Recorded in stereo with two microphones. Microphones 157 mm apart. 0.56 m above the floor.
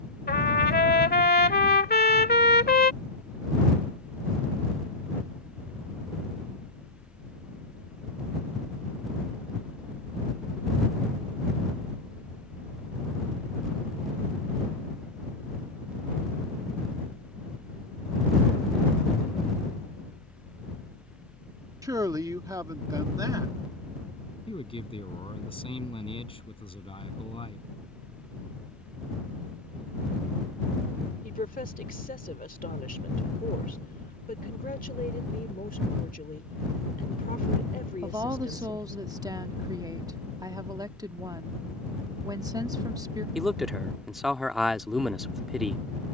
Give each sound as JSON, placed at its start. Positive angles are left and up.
{"t": 0.3, "sound": "a trumpet", "side_deg": 80}
{"t": 21.8, "sound": "a man speaking", "side_deg": -20}
{"t": 24.5, "sound": "a man speaking", "side_deg": 35}
{"t": 31.2, "sound": "a woman speaking", "side_deg": 60}
{"t": 38.0, "sound": "a woman speaking", "side_deg": -25}
{"t": 43.4, "sound": "a man speaking", "side_deg": 0}